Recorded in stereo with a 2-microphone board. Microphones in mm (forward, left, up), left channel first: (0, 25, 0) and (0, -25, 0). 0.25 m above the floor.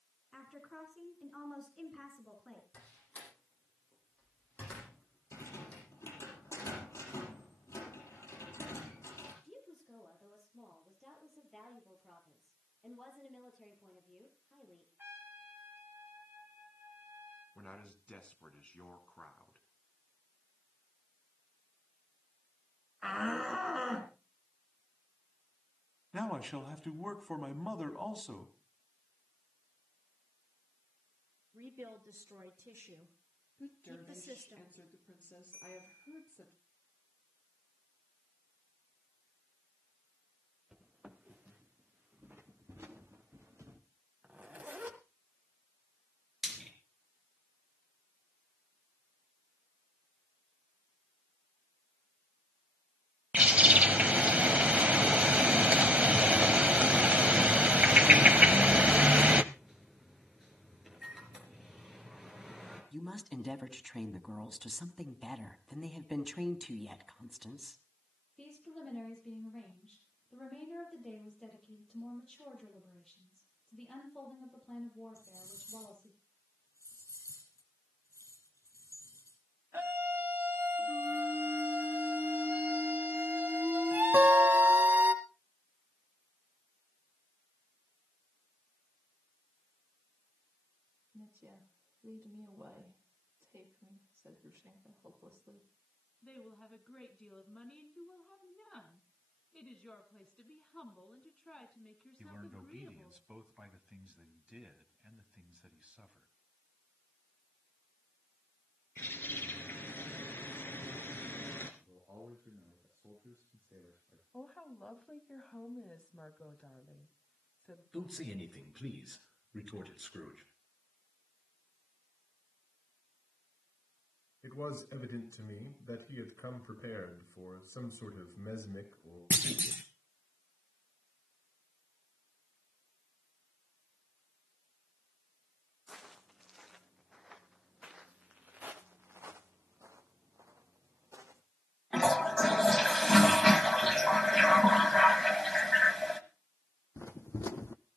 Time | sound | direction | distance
0.3 | a woman speaking | 5° right (ahead or behind) | 3.5 m
2.7 | a door slam | 30° left (ahead or behind) | 6 m
5.3 | a rattle | 65° left (ahead or behind) | 5.5 m
9.4 | a woman speaking | 5° left (ahead or behind) | 6 m
15.0 | a trumpet | 55° right (ahead or behind) | 3.5 m
17.6 | a man speaking | 25° left (ahead or behind) | 2.5 m
23.0 | a shout | 5° right (ahead or behind) | 2.5 m
26.1 | a man speaking | 5° right (ahead or behind) | 1.6 m
31.5 | a woman speaking | 65° right (ahead or behind) | 3.5 m
33.6 | a woman speaking | 35° left (ahead or behind) | 4 m
35.5 | a bell | 40° right (ahead or behind) | 4.5 m
40.7 | footsteps | 20° right (ahead or behind) | 1.8 m
44.2 | a zipper | 35° right (ahead or behind) | 1.9 m
46.4 | frying | 5° right (ahead or behind) | 3.5 m
53.3 | a bird | 30° right (ahead or behind) | 0.6 m
59.5 | a microwave | 10° right (ahead or behind) | 4 m
62.9 | a woman speaking | 5° right (ahead or behind) | 1.6 m
68.4 | a woman speaking | 15° left (ahead or behind) | 7 m
75.2 | cutlery clinking | 80° left | 4.5 m
79.7 | a scream | 45° right (ahead or behind) | 2 m
84.1 | a guitar | 40° right (ahead or behind) | 1.8 m
91.1 | a woman speaking | 50° right (ahead or behind) | 5.5 m
96.2 | a woman speaking | 15° left (ahead or behind) | 1.9 m
102.2 | a man speaking | 20° right (ahead or behind) | 1.9 m
109.0 | a bird | 45° left (ahead or behind) | 1.9 m
111.8 | a man speaking | 40° right (ahead or behind) | 4.5 m
114.3 | a woman speaking | 20° left (ahead or behind) | 1.5 m
117.9 | a man speaking | centre (ahead or behind) | 3.5 m
124.4 | a man speaking | 65° left (ahead or behind) | 3.5 m
129.3 | a clunk | 40° right (ahead or behind) | 1.3 m
135.9 | footsteps | centre (ahead or behind) | 2.5 m
141.9 | a toilet flushing | 5° left (ahead or behind) | 1.3 m
147.0 | footsteps | 55° left (ahead or behind) | 0.5 m